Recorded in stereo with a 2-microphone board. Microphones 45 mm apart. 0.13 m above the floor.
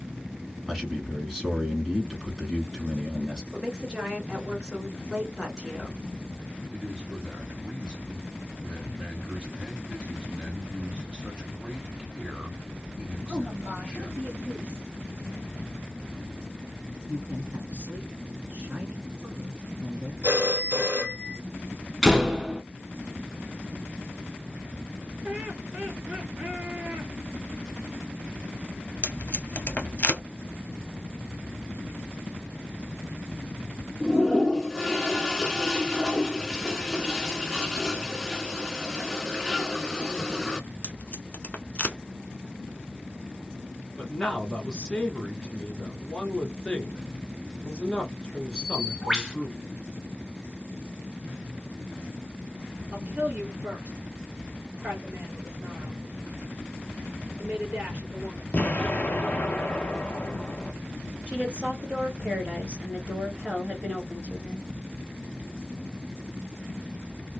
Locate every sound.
0.7 s a man speaking: 5° right (ahead or behind), 1.8 m
3.5 s a woman speaking: 15° right (ahead or behind), 1.8 m
6.7 s a man speaking: 20° right (ahead or behind), 1.8 m
13.3 s a woman speaking: 50° right (ahead or behind), 2 m
17.1 s a woman speaking: 35° right (ahead or behind), 1.3 m
20.2 s a phone ringing: 50° right (ahead or behind), 1.8 m
22.0 s a door slam: 5° right (ahead or behind), 1.3 m
25.2 s laughter: 45° right (ahead or behind), 2 m
29.0 s tape being pulled: 40° left (ahead or behind), 0.7 m
34.0 s a toilet flushing: centre (ahead or behind), 1.6 m
40.8 s tape being pulled: 30° left (ahead or behind), 0.6 m
44.0 s a man speaking: 15° left (ahead or behind), 1.3 m
48.5 s a bird: 10° right (ahead or behind), 1.9 m
52.9 s a woman speaking: 35° right (ahead or behind), 1.9 m
58.5 s an explosion: 35° left (ahead or behind), 0.5 m
61.3 s a woman speaking: 35° right (ahead or behind), 1.6 m